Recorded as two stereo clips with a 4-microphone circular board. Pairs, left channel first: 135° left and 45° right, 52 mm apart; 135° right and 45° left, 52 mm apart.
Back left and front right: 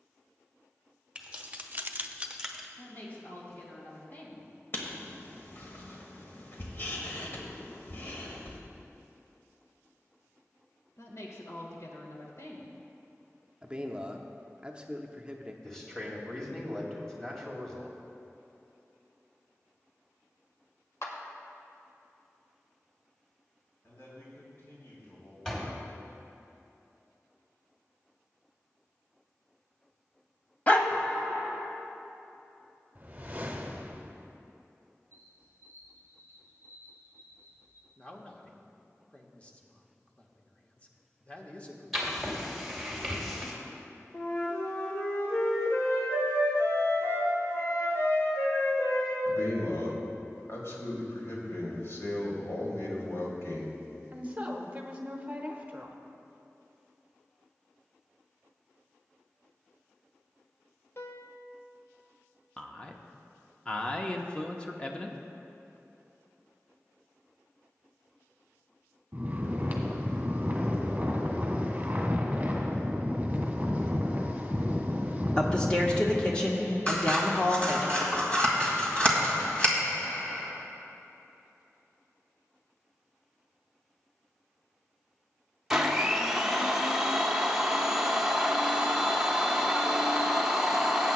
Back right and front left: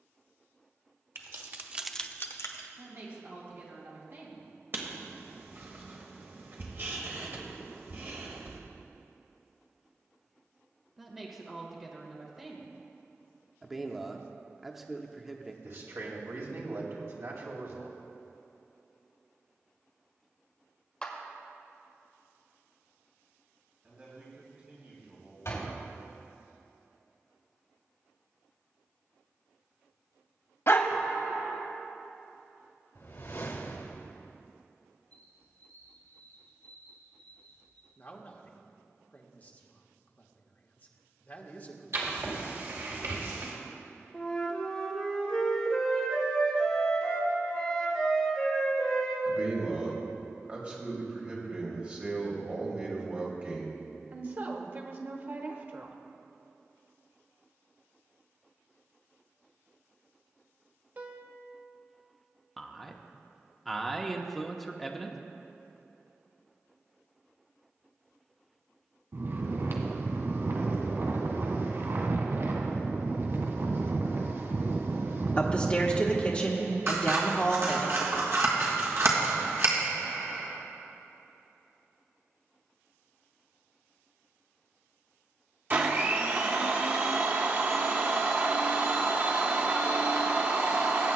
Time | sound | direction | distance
1.1 | keys jangling | 20° left | 1.2 m
2.8 | a woman speaking | 80° left | 2.5 m
4.7 | writing | 85° left | 1.2 m
11.0 | a woman speaking | 125° left | 1.4 m
13.6 | a man speaking | 30° right | 0.7 m
15.6 | a man speaking | 55° left | 2 m
21.0 | a clap | 150° left | 1.3 m
23.8 | a man speaking | 100° left | 3 m
25.4 | a door slam | 145° right | 2.5 m
30.7 | a dog barking | 165° right | 1.0 m
33.0 | a whoosh | 105° right | 0.8 m
35.1 | a squeak | 170° left | 3 m
38.0 | a man speaking | 170° right | 1.1 m
41.9 | writing | 40° left | 2 m
44.1 | a flute | 150° left | 2.5 m
49.2 | a man speaking | 105° left | 2.5 m
54.1 | a woman speaking | 10° left | 1.0 m
61.0 | a piano | 95° left | 0.6 m
62.6 | a man speaking | 135° left | 0.7 m
69.1 | snoring | 15° left | 1.7 m
75.4 | a man speaking | 175° right | 1.0 m
76.9 | scissors | 70° left | 2 m
85.7 | a blender | 30° left | 0.9 m